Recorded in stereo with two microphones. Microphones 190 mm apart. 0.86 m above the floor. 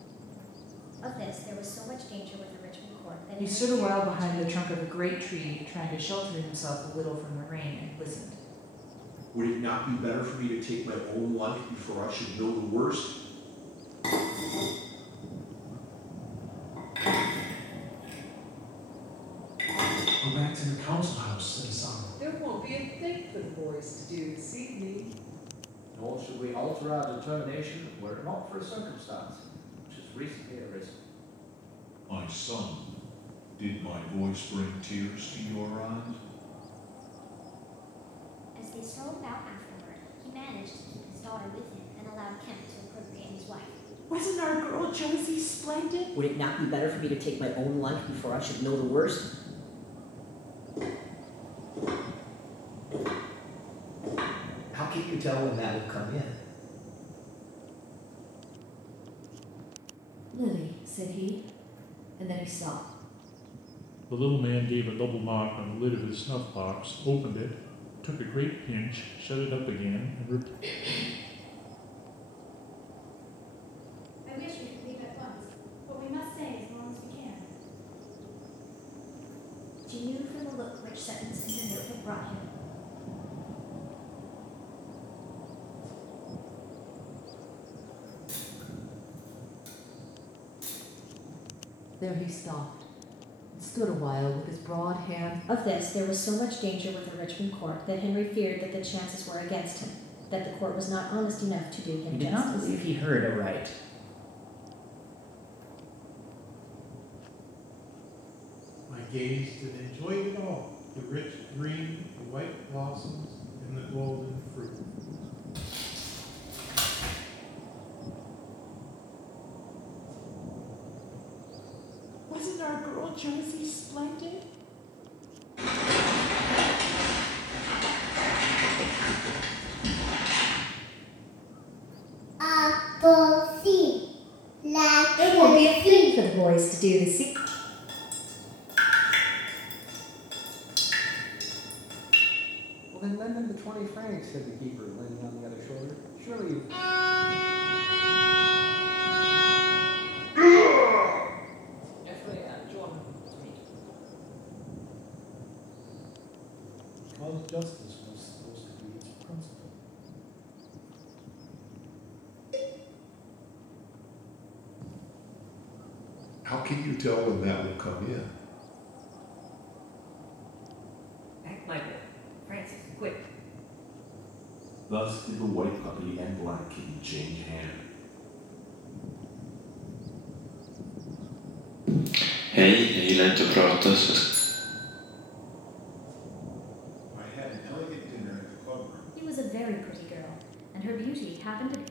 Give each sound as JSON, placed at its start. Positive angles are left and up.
{"t": 1.0, "sound": "a woman speaking", "side_deg": 0, "distance_m": 0.9}
{"t": 3.4, "sound": "a woman speaking", "side_deg": 10, "distance_m": 0.8}
{"t": 9.3, "sound": "a man speaking", "side_deg": -75, "distance_m": 1.3}
{"t": 14.0, "sound": "dishes clattering", "side_deg": 30, "distance_m": 0.7}
{"t": 20.2, "sound": "a man speaking", "side_deg": -35, "distance_m": 1.5}
{"t": 22.2, "sound": "a woman speaking", "side_deg": -60, "distance_m": 1.9}
{"t": 25.9, "sound": "a man speaking", "side_deg": -15, "distance_m": 2.0}
{"t": 32.1, "sound": "a man speaking", "side_deg": 40, "distance_m": 1.2}
{"t": 38.5, "sound": "a woman speaking", "side_deg": -5, "distance_m": 0.8}
{"t": 44.1, "sound": "a woman speaking", "side_deg": 10, "distance_m": 0.6}
{"t": 46.1, "sound": "a man speaking", "side_deg": 35, "distance_m": 0.6}
{"t": 50.8, "sound": "tapping", "side_deg": -15, "distance_m": 1.9}
{"t": 54.7, "sound": "a man speaking", "side_deg": 15, "distance_m": 1.3}
{"t": 60.3, "sound": "a woman speaking", "side_deg": -40, "distance_m": 0.6}
{"t": 64.1, "sound": "a man speaking", "side_deg": 25, "distance_m": 0.5}
{"t": 70.6, "sound": "a cough", "side_deg": -40, "distance_m": 1.8}
{"t": 74.2, "sound": "a woman speaking", "side_deg": 50, "distance_m": 1.4}
{"t": 79.9, "sound": "a woman speaking", "side_deg": 15, "distance_m": 0.6}
{"t": 81.4, "sound": "a dropped coin", "side_deg": 30, "distance_m": 1.0}
{"t": 88.3, "sound": "a camera shutter", "side_deg": -30, "distance_m": 1.1}
{"t": 92.0, "sound": "a woman speaking", "side_deg": 20, "distance_m": 0.5}
{"t": 95.5, "sound": "a woman speaking", "side_deg": 25, "distance_m": 0.7}
{"t": 102.1, "sound": "a man speaking", "side_deg": -10, "distance_m": 0.6}
{"t": 108.9, "sound": "a man speaking", "side_deg": 10, "distance_m": 0.9}
{"t": 115.5, "sound": "sawing", "side_deg": -20, "distance_m": 0.7}
{"t": 122.3, "sound": "a woman speaking", "side_deg": 25, "distance_m": 0.5}
{"t": 125.6, "sound": "crumpling", "side_deg": -75, "distance_m": 1.3}
{"t": 132.4, "sound": "singing", "side_deg": 10, "distance_m": 1.1}
{"t": 135.2, "sound": "a woman speaking", "side_deg": 45, "distance_m": 0.7}
{"t": 137.3, "sound": "dripping", "side_deg": 65, "distance_m": 0.7}
{"t": 142.9, "sound": "a man speaking", "side_deg": -20, "distance_m": 0.7}
{"t": 146.7, "sound": "a violin", "side_deg": -20, "distance_m": 2.0}
{"t": 150.3, "sound": "a scream", "side_deg": -60, "distance_m": 0.9}
{"t": 152.0, "sound": "a man speaking", "side_deg": 30, "distance_m": 0.7}
{"t": 157.0, "sound": "a man speaking", "side_deg": -10, "distance_m": 1.2}
{"t": 162.5, "sound": "a cowbell", "side_deg": -65, "distance_m": 0.7}
{"t": 166.4, "sound": "a man speaking", "side_deg": 55, "distance_m": 0.6}
{"t": 171.4, "sound": "a man speaking", "side_deg": -55, "distance_m": 1.6}
{"t": 174.9, "sound": "a man speaking", "side_deg": -30, "distance_m": 1.2}
{"t": 181.9, "sound": "singing", "side_deg": -50, "distance_m": 0.5}
{"t": 184.3, "sound": "a buzzer", "side_deg": -45, "distance_m": 1.7}
{"t": 187.2, "sound": "a man speaking", "side_deg": -55, "distance_m": 1.2}
{"t": 189.2, "sound": "a woman speaking", "side_deg": 60, "distance_m": 0.6}